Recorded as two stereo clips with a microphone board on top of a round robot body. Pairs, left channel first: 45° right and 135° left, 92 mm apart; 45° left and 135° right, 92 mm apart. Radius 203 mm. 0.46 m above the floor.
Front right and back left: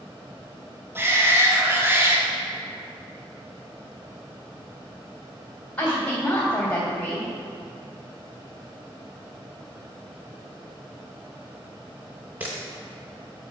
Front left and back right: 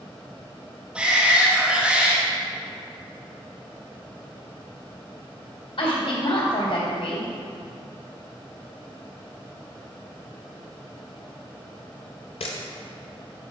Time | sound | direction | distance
0.9 | a shout | 160° left | 1.3 m
5.8 | a woman speaking | 30° left | 2 m
12.4 | a camera shutter | 60° left | 0.5 m